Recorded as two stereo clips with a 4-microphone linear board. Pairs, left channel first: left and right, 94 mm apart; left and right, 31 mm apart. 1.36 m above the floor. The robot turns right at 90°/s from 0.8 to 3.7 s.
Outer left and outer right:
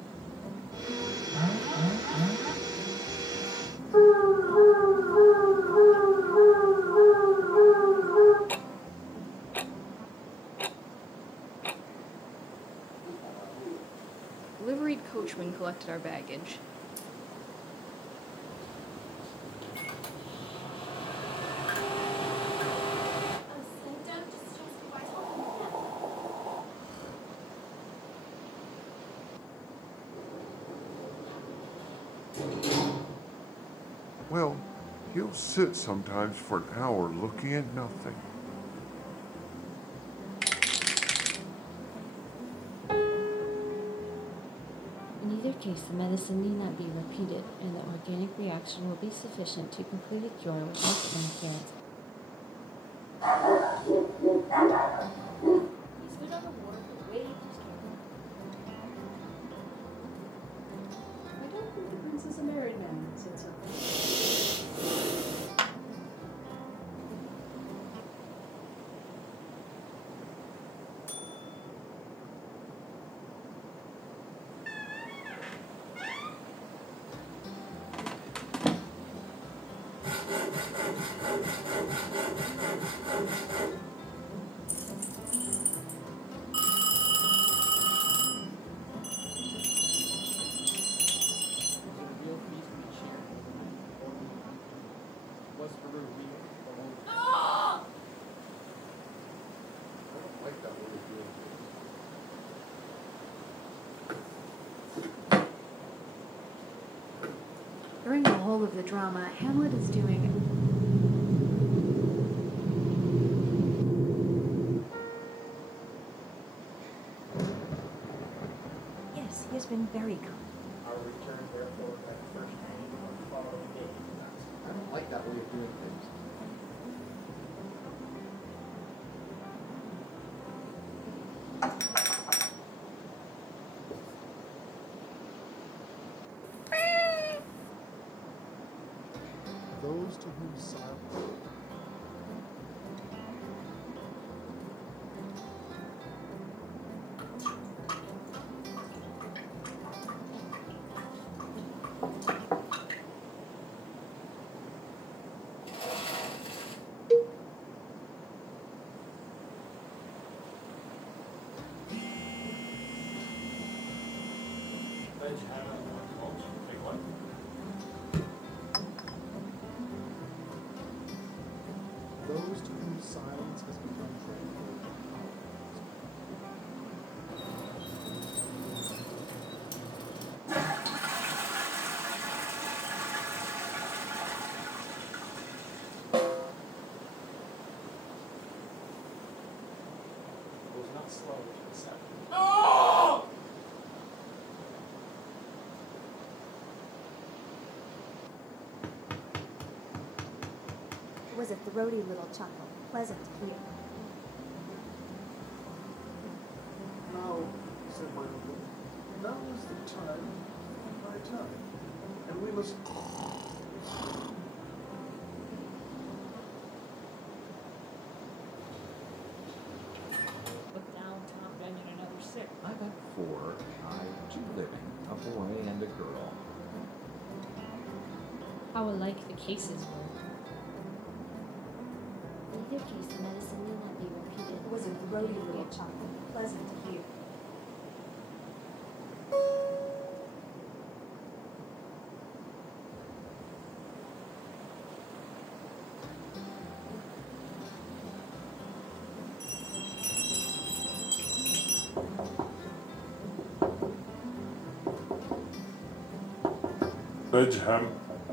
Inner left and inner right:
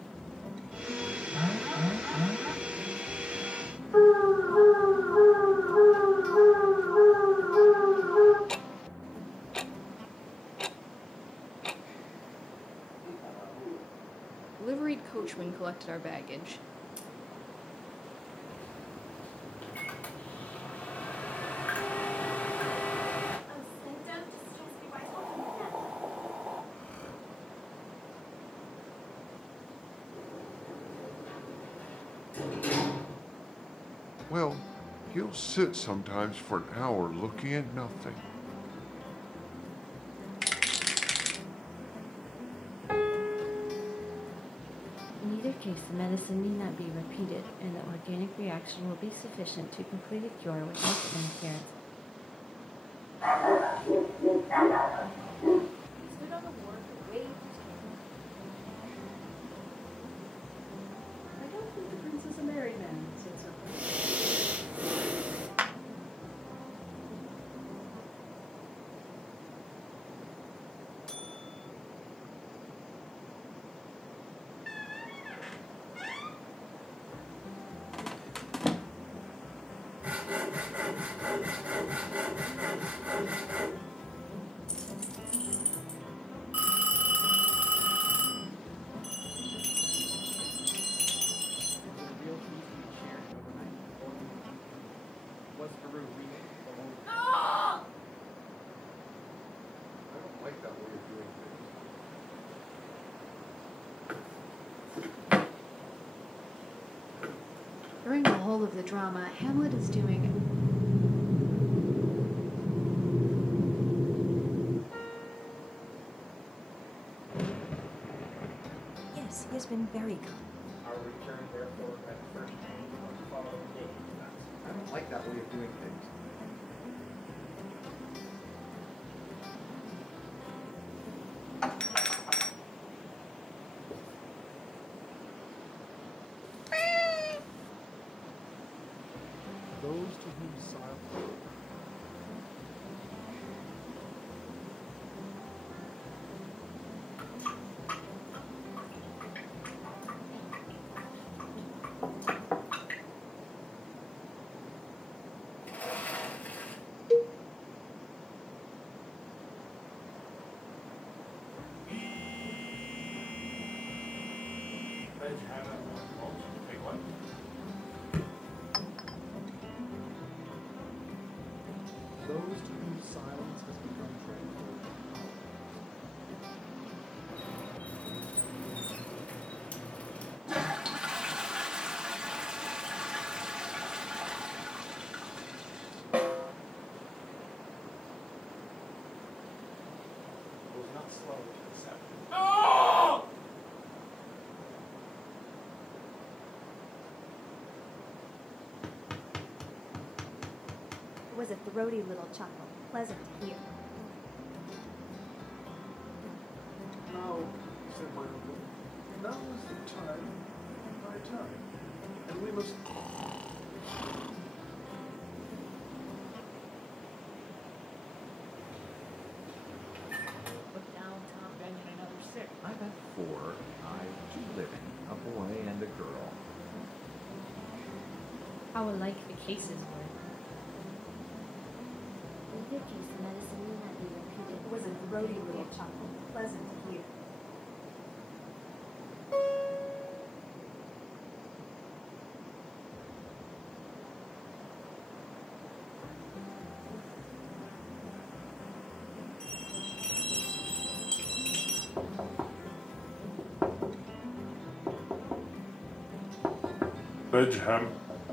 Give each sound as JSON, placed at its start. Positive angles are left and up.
{"t": 1.3, "sound": "an alarm", "azimuth_deg": -160, "distance_m": 8.5}
{"t": 3.9, "sound": "an alarm", "side_deg": 65, "distance_m": 3.5}
{"t": 8.5, "sound": "ticking", "side_deg": 20, "distance_m": 0.5}
{"t": 13.0, "sound": "a man speaking", "side_deg": 55, "distance_m": 8.0}
{"t": 14.6, "sound": "a woman speaking", "side_deg": -5, "distance_m": 1.1}
{"t": 17.0, "sound": "scissors", "side_deg": -40, "distance_m": 2.5}
{"t": 18.5, "sound": "a microwave", "side_deg": 80, "distance_m": 3.5}
{"t": 23.5, "sound": "a woman speaking", "side_deg": 85, "distance_m": 6.0}
{"t": 24.9, "sound": "boiling", "side_deg": -65, "distance_m": 3.0}
{"t": 26.7, "sound": "breathing", "side_deg": 60, "distance_m": 3.5}
{"t": 30.1, "sound": "a sliding door", "side_deg": 75, "distance_m": 6.5}
{"t": 34.3, "sound": "a man speaking", "side_deg": 30, "distance_m": 0.8}
{"t": 40.4, "sound": "a rattle", "side_deg": 5, "distance_m": 1.3}
{"t": 42.9, "sound": "a piano", "side_deg": -65, "distance_m": 2.5}
{"t": 45.2, "sound": "a woman speaking", "side_deg": 65, "distance_m": 1.2}
{"t": 50.7, "sound": "breaking glass", "side_deg": 70, "distance_m": 4.0}
{"t": 53.2, "sound": "a dog barking", "side_deg": 55, "distance_m": 6.0}
{"t": 56.0, "sound": "a woman speaking", "side_deg": -80, "distance_m": 3.0}
{"t": 61.4, "sound": "a woman speaking", "side_deg": 80, "distance_m": 4.0}
{"t": 63.7, "sound": "breathing", "side_deg": -75, "distance_m": 3.5}
{"t": 65.6, "sound": "a clap", "side_deg": -85, "distance_m": 1.6}
{"t": 71.1, "sound": "a buzzer", "side_deg": 25, "distance_m": 1.9}
{"t": 74.7, "sound": "a squeak", "side_deg": 5, "distance_m": 0.8}
{"t": 80.0, "sound": "sawing", "side_deg": -70, "distance_m": 5.0}
{"t": 84.7, "sound": "keys jangling", "side_deg": 30, "distance_m": 2.0}
{"t": 86.5, "sound": "a phone ringing", "side_deg": -65, "distance_m": 2.0}
{"t": 89.0, "sound": "a bell", "side_deg": 0, "distance_m": 2.0}
{"t": 91.9, "sound": "a man speaking", "side_deg": 85, "distance_m": 2.0}
{"t": 97.1, "sound": "a scream", "side_deg": 75, "distance_m": 6.0}
{"t": 100.1, "sound": "a man speaking", "side_deg": -65, "distance_m": 3.5}
{"t": 104.1, "sound": "a drawer", "side_deg": -50, "distance_m": 2.5}
{"t": 108.0, "sound": "a woman speaking", "side_deg": -20, "distance_m": 1.8}
{"t": 109.4, "sound": "breathing", "side_deg": -80, "distance_m": 1.8}
{"t": 114.9, "sound": "a piano", "side_deg": 45, "distance_m": 6.5}
{"t": 117.3, "sound": "a crack", "side_deg": 40, "distance_m": 0.6}
{"t": 119.1, "sound": "a woman speaking", "side_deg": -10, "distance_m": 1.2}
{"t": 120.8, "sound": "a man speaking", "side_deg": 75, "distance_m": 6.0}
{"t": 124.6, "sound": "a man speaking", "side_deg": 60, "distance_m": 2.5}
{"t": 131.6, "sound": "a doorbell", "side_deg": 30, "distance_m": 1.1}
{"t": 133.9, "sound": "writing", "side_deg": 75, "distance_m": 4.5}
{"t": 136.4, "sound": "a cat meowing", "side_deg": 20, "distance_m": 0.7}
{"t": 139.7, "sound": "a man speaking", "side_deg": 50, "distance_m": 0.7}
{"t": 141.1, "sound": "a whoosh", "side_deg": 40, "distance_m": 5.5}
{"t": 147.2, "sound": "a running tap", "side_deg": 60, "distance_m": 8.0}
{"t": 152.0, "sound": "knocking", "side_deg": 35, "distance_m": 1.8}
{"t": 155.6, "sound": "a sliding door", "side_deg": 75, "distance_m": 1.9}
{"t": 157.1, "sound": "a cowbell", "side_deg": 0, "distance_m": 0.9}
{"t": 161.9, "sound": "a phone buzzing", "side_deg": 40, "distance_m": 6.0}
{"t": 165.2, "sound": "hammering", "side_deg": 85, "distance_m": 5.0}
{"t": 168.7, "sound": "a clink", "side_deg": 30, "distance_m": 0.5}
{"t": 172.2, "sound": "a man speaking", "side_deg": -55, "distance_m": 2.0}
{"t": 177.3, "sound": "a squeak", "side_deg": 55, "distance_m": 1.5}
{"t": 180.5, "sound": "a toilet flushing", "side_deg": -25, "distance_m": 1.3}
{"t": 186.1, "sound": "a snare drum", "side_deg": -60, "distance_m": 1.9}
{"t": 190.7, "sound": "a man speaking", "side_deg": 55, "distance_m": 7.0}
{"t": 192.3, "sound": "a scream", "side_deg": 50, "distance_m": 7.0}
{"t": 198.8, "sound": "hammering", "side_deg": 20, "distance_m": 2.5}
{"t": 201.3, "sound": "a woman speaking", "side_deg": -35, "distance_m": 1.4}
{"t": 207.1, "sound": "a man speaking", "side_deg": 45, "distance_m": 3.5}
{"t": 212.8, "sound": "snoring", "side_deg": 45, "distance_m": 0.7}
{"t": 218.6, "sound": "a microwave", "side_deg": -75, "distance_m": 3.5}
{"t": 220.7, "sound": "a man speaking", "side_deg": -80, "distance_m": 2.0}
{"t": 222.6, "sound": "a man speaking", "side_deg": -65, "distance_m": 1.1}
{"t": 228.7, "sound": "a woman speaking", "side_deg": 70, "distance_m": 1.9}
{"t": 232.5, "sound": "a woman speaking", "side_deg": -70, "distance_m": 2.5}
{"t": 234.6, "sound": "a woman speaking", "side_deg": 85, "distance_m": 3.5}
{"t": 239.3, "sound": "a guitar", "side_deg": 40, "distance_m": 5.0}
{"t": 242.9, "sound": "an explosion", "side_deg": -65, "distance_m": 2.5}
{"t": 249.4, "sound": "a bell", "side_deg": 25, "distance_m": 4.0}
{"t": 252.0, "sound": "knocking", "side_deg": -70, "distance_m": 2.0}
{"t": 257.3, "sound": "hammering", "side_deg": 60, "distance_m": 1.9}